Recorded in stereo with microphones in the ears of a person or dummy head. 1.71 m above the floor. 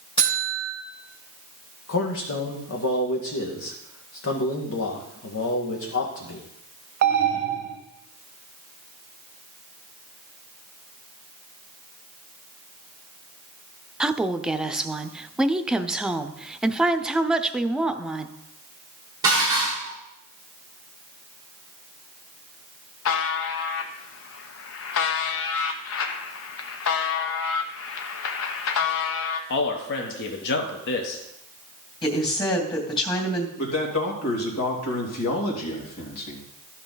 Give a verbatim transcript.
cornerstone of all which is, stumbling block of all which ought to be. Papa will get us one when he comes home and finds how much we want one. All our friends gave a jump at this. It is said that the Chinaman... But that doctor is a doctor in theology, I fancy.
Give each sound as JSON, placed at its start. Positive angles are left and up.
{"t": 0.2, "sound": "a buzzer", "side_deg": 35, "distance_m": 3.5}
{"t": 1.9, "sound": "a man speaking", "side_deg": 65, "distance_m": 1.7}
{"t": 7.0, "sound": "an alarm", "side_deg": -50, "distance_m": 1.2}
{"t": 14.0, "sound": "a woman speaking", "side_deg": -10, "distance_m": 0.7}
{"t": 19.2, "sound": "dishes clattering", "side_deg": -15, "distance_m": 3.5}
{"t": 23.1, "sound": "a buzzer", "side_deg": 70, "distance_m": 0.8}
{"t": 29.5, "sound": "a man speaking", "side_deg": 55, "distance_m": 1.3}
{"t": 32.0, "sound": "a woman speaking", "side_deg": 20, "distance_m": 2.5}
{"t": 33.6, "sound": "a man speaking", "side_deg": 80, "distance_m": 2.5}